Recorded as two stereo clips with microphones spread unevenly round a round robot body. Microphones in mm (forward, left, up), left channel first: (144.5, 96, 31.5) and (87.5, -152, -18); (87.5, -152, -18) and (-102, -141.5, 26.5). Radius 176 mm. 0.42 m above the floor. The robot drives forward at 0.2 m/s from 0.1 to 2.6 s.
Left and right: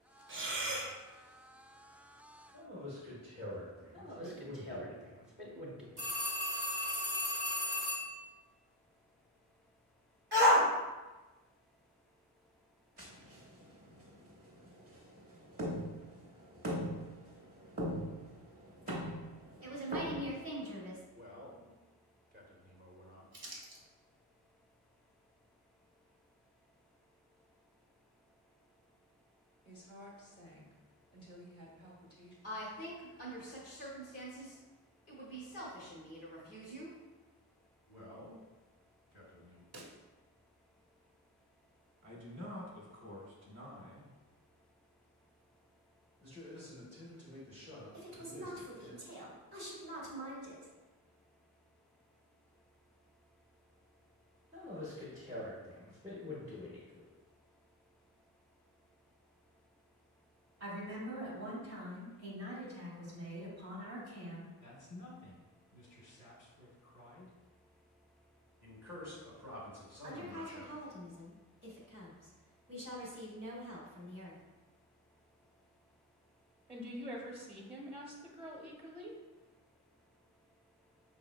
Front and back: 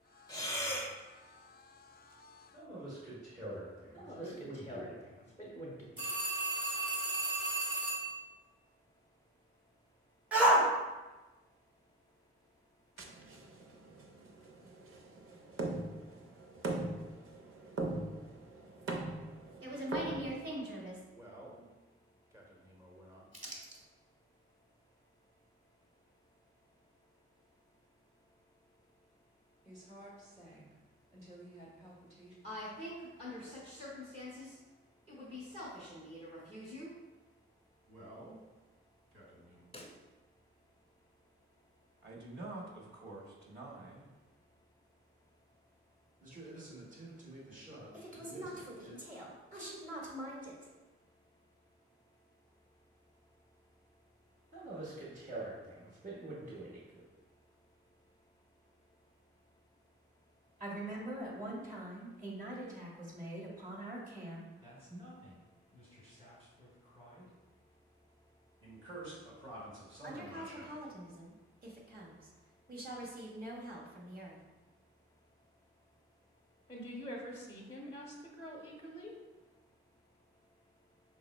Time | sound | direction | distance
0.3 | breathing | 70° right | 0.9 m
2.5 | a man speaking | 135° right | 1.6 m
3.9 | a man speaking | 35° right | 1.1 m
6.0 | a phone ringing | 145° right | 2 m
10.3 | a shout | 90° right | 1.1 m
13.0 | tapping | 160° right | 0.6 m
19.6 | a woman speaking | 150° right | 1.8 m
21.1 | a man speaking | 95° right | 1.2 m
23.3 | crumpling | 120° right | 1.0 m
29.6 | a woman speaking | 155° left | 1.3 m
32.4 | a woman speaking | 120° left | 0.8 m
37.9 | a man speaking | straight behind | 1.5 m
39.7 | a pop | 70° right | 0.8 m
42.0 | a man speaking | 145° right | 1.5 m
46.2 | a man speaking | 140° right | 1.8 m
47.9 | a woman speaking | 130° right | 1.7 m
54.5 | a man speaking | 145° right | 1.0 m
60.6 | a woman speaking | 130° right | 1.8 m
64.6 | a man speaking | 110° left | 1.4 m
68.6 | a man speaking | 175° right | 1.9 m
70.0 | a woman speaking | 145° right | 1.2 m
76.7 | a woman speaking | 60° right | 1.0 m